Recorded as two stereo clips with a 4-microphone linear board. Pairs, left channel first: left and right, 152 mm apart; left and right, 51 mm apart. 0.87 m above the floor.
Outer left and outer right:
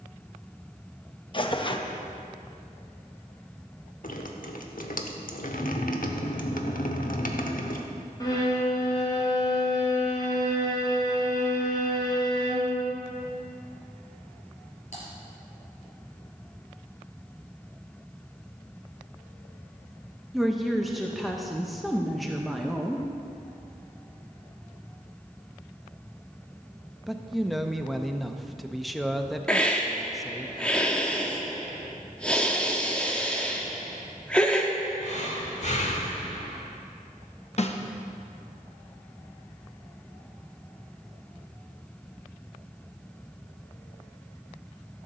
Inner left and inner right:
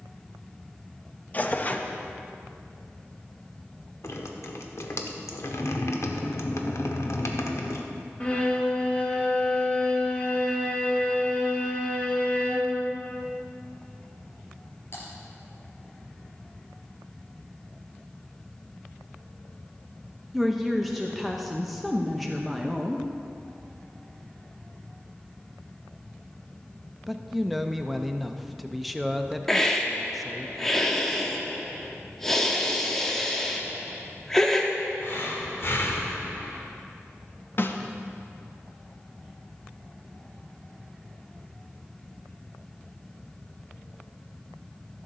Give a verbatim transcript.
Your years surpass in some measure my own. But you know me well enough to be sure that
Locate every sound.
1.3 s tearing paper: 35° left (ahead or behind), 0.6 m
4.0 s dripping: 70° left (ahead or behind), 0.9 m
8.2 s a violin: 25° left (ahead or behind), 1.3 m
14.9 s typing on a keyboard: 55° left (ahead or behind), 3.5 m
20.3 s a woman speaking: centre (ahead or behind), 0.6 m
27.1 s a man speaking: centre (ahead or behind), 0.6 m
29.5 s a hiss: 10° left (ahead or behind), 0.9 m
35.0 s breathing: 55° left (ahead or behind), 1.3 m
37.6 s a snare drum: 50° left (ahead or behind), 0.6 m